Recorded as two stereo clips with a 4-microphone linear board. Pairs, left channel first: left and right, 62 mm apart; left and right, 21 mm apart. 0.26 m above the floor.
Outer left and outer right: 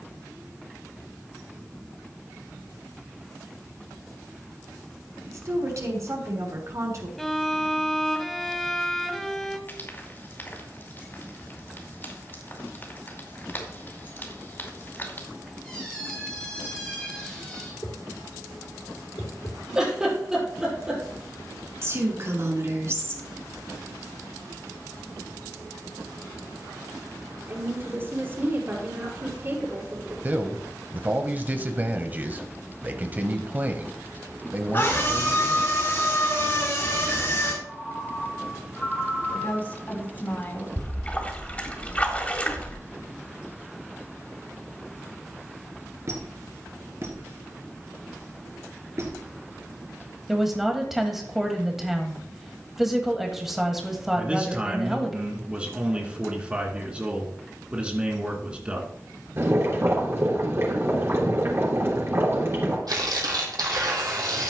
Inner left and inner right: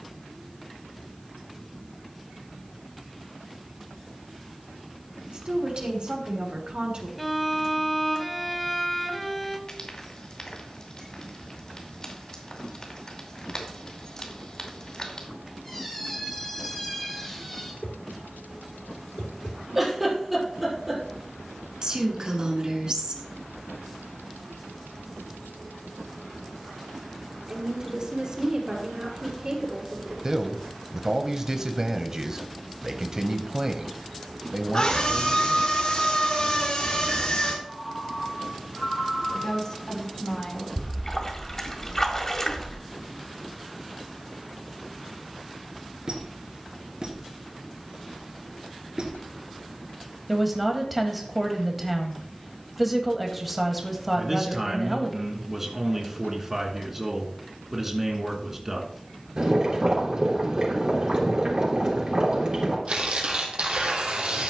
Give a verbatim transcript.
It still retains something of her contour. Two kilometers. And you could listen to me about the half capable. Still, with all these disadvantages, they continued playing. They weren't. The ghost of a smile. There was not a tennis court in the town. Physical exercise was thought rather inelegant. By this time, Newton was only forty-five years old, but his main work was done.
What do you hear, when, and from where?
5.3 s a woman speaking: 50° right (ahead or behind), 3 m
7.2 s a violin: 5° left (ahead or behind), 1.1 m
9.7 s frying: 30° left (ahead or behind), 2.5 m
15.6 s a squeak: 15° left (ahead or behind), 6 m
17.8 s a whoosh: 70° left (ahead or behind), 4 m
19.8 s a giggle: 10° right (ahead or behind), 5.5 m
21.8 s a woman speaking: 45° right (ahead or behind), 3 m
27.5 s a woman speaking: 35° right (ahead or behind), 5 m
30.2 s a man speaking: 30° right (ahead or behind), 1.1 m
34.7 s a scream: 35° left (ahead or behind), 3.5 m
37.6 s a ringtone: 10° left (ahead or behind), 1.9 m
39.3 s a woman speaking: 30° left (ahead or behind), 2.5 m
40.8 s a splash: 20° left (ahead or behind), 1.6 m
46.1 s a squeak: 45° right (ahead or behind), 2 m
50.3 s a woman speaking: 5° right (ahead or behind), 1.4 m
54.1 s a man speaking: 20° right (ahead or behind), 2.5 m
59.4 s boiling: 40° right (ahead or behind), 4 m
62.9 s tearing paper: 75° right (ahead or behind), 2.5 m